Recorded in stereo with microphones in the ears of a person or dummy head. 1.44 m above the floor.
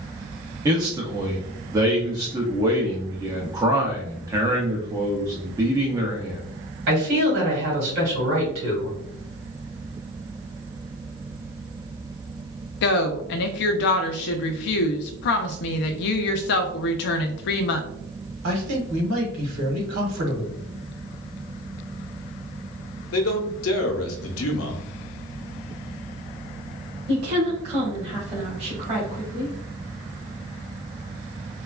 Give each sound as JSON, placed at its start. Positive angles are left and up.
{"t": 0.7, "sound": "a man speaking", "side_deg": -25, "distance_m": 0.5}
{"t": 6.9, "sound": "a man speaking", "side_deg": -65, "distance_m": 1.9}
{"t": 12.8, "sound": "a woman speaking", "side_deg": 55, "distance_m": 0.5}
{"t": 18.4, "sound": "a man speaking", "side_deg": -85, "distance_m": 1.4}
{"t": 23.1, "sound": "a man speaking", "side_deg": 70, "distance_m": 0.7}
{"t": 27.1, "sound": "a woman speaking", "side_deg": -35, "distance_m": 1.9}